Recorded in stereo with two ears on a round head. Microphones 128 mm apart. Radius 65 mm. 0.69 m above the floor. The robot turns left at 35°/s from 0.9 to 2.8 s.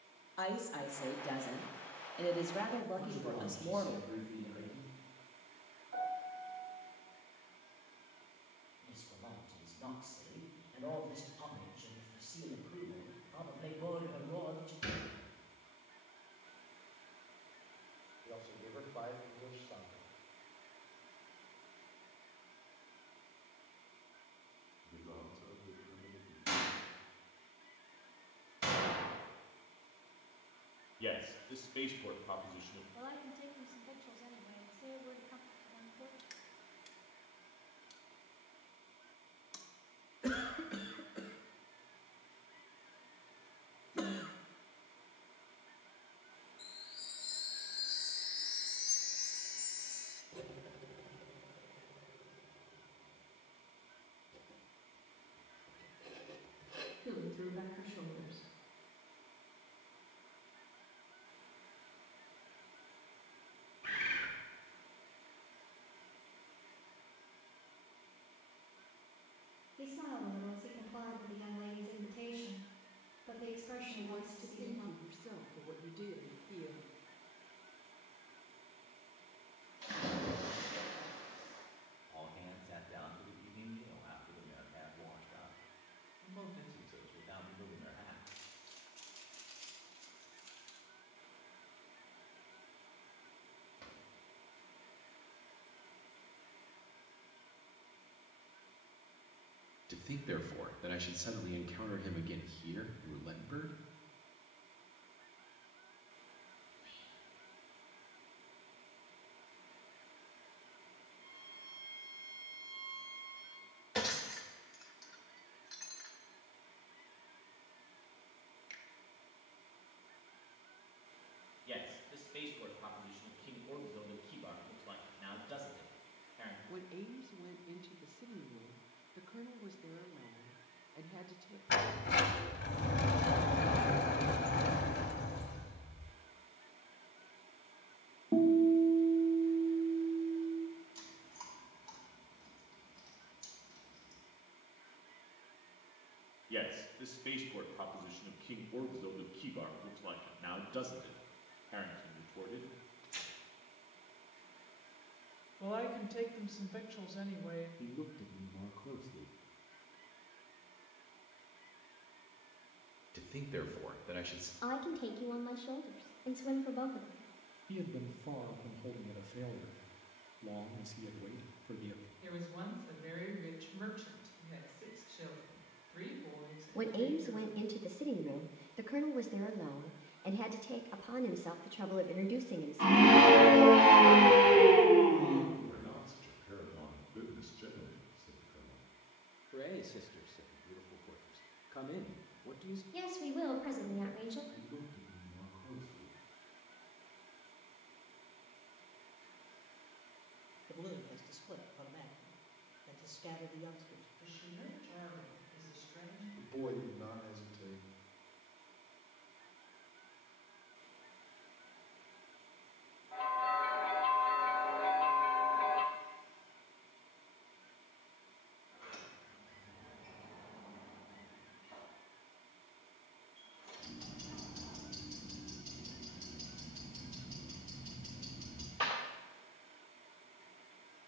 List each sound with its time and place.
0.4 s a woman speaking: 50° left, 0.8 m; by 4.0 s 15° right, 0.8 m
3.0 s a man speaking: 60° right (ahead or behind), 1.6 m
5.9 s a piano: 80° right, 3 m
8.8 s a man speaking: 40° right (ahead or behind), 2.5 m
14.8 s a thud: 30° right (ahead or behind), 3 m
18.2 s a man speaking: 35° right (ahead or behind), 2 m
24.8 s a man speaking: 40° right (ahead or behind), 2.0 m
26.5 s a gunshot: 90° right, 1.6 m
31.0 s a man speaking: 35° left (ahead or behind), 0.7 m
32.9 s a woman speaking: 35° right (ahead or behind), 1.0 m
36.2 s crushing: centre (ahead or behind), 0.7 m
40.2 s a cough: centre (ahead or behind), 0.7 m
46.6 s a chime: 80° left, 0.7 m
50.3 s cutlery clinking: 25° right (ahead or behind), 0.7 m
57.0 s a woman speaking: 65° right (ahead or behind), 1.4 m
63.8 s a bird: 50° right (ahead or behind), 1.3 m
69.8 s a woman speaking: 60° right (ahead or behind), 1.5 m
73.9 s a woman speaking: 35° right (ahead or behind), 1.7 m
79.8 s a splash: 55° right (ahead or behind), 3 m
82.1 s a man speaking: 40° right (ahead or behind), 1.5 m
88.3 s crumpling: 40° right (ahead or behind), 1.1 m
93.8 s a drawer: 80° right, 1.2 m
99.9 s a man speaking: 30° right (ahead or behind), 0.8 m
106.7 s whispering: 70° right (ahead or behind), 2.5 m
111.2 s a violin: 60° right (ahead or behind), 2 m
114.0 s breaking glass: centre (ahead or behind), 0.8 m
118.7 s a finger snap: 30° right (ahead or behind), 0.6 m
121.7 s a man speaking: 30° right (ahead or behind), 1.2 m
126.7 s a woman speaking: 30° right (ahead or behind), 0.6 m
131.7 s a sliding door: 85° left, 0.8 m
138.3 s a guitar: 30° right (ahead or behind), 0.8 m
140.9 s chewing: 30° right (ahead or behind), 1.6 m
146.5 s a man speaking: 30° right (ahead or behind), 0.8 m
153.0 s tearing paper: 65° right (ahead or behind), 1.1 m
155.6 s a woman speaking: 5° left (ahead or behind), 0.9 m
157.8 s a man speaking: 30° left (ahead or behind), 0.5 m
163.1 s a man speaking: 15° right (ahead or behind), 0.7 m
164.6 s a woman speaking: 35° left (ahead or behind), 0.7 m
167.7 s a man speaking: 50° right (ahead or behind), 0.7 m
172.2 s a woman speaking: 65° right (ahead or behind), 2.5 m
176.8 s a woman speaking: 15° right (ahead or behind), 0.5 m
182.8 s a scream: 70° right (ahead or behind), 2.5 m
185.5 s a man speaking: 20° right (ahead or behind), 2.5 m
189.5 s a man speaking: 30° left (ahead or behind), 0.5 m
192.9 s a woman speaking: centre (ahead or behind), 1.2 m
194.5 s a man speaking: 25° right (ahead or behind), 3 m
200.7 s a man speaking: 30° right (ahead or behind), 0.9 m
204.2 s a woman speaking: 45° right (ahead or behind), 3.5 m
206.3 s a man speaking: 30° right (ahead or behind), 1.8 m
213.1 s a bell: 10° right (ahead or behind), 0.8 m
218.7 s a sliding door: 40° right (ahead or behind), 3 m
223.8 s ticking: 30° right (ahead or behind), 3 m
228.8 s a clap: 35° right (ahead or behind), 1.9 m